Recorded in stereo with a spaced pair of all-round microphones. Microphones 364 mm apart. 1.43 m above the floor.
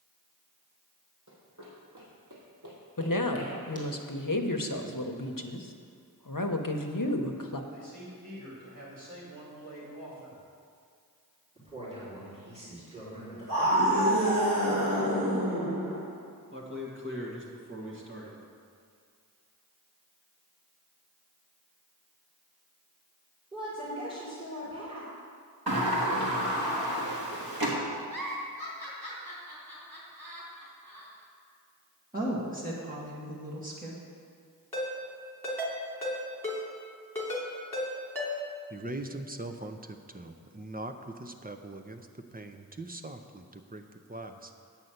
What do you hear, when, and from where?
1.3 s running footsteps: 50° right (ahead or behind), 3 m; by 3.9 s 55° right (ahead or behind), 3 m
3.0 s a woman speaking: 60° left (ahead or behind), 0.9 m
7.7 s a man speaking: 65° right (ahead or behind), 4.5 m
11.6 s a man speaking: 20° right (ahead or behind), 4 m
13.5 s a scream: 75° right (ahead or behind), 4 m
16.5 s a man speaking: 35° right (ahead or behind), 2.0 m
23.5 s a woman speaking: 15° right (ahead or behind), 3.5 m
25.7 s a sliding door: 80° right, 1.6 m
28.1 s a giggle: 70° right (ahead or behind), 3 m
32.1 s a woman speaking: 25° right (ahead or behind), 1.7 m
34.7 s a ringtone: 5° left (ahead or behind), 2.5 m
38.7 s a man speaking: 25° right (ahead or behind), 0.6 m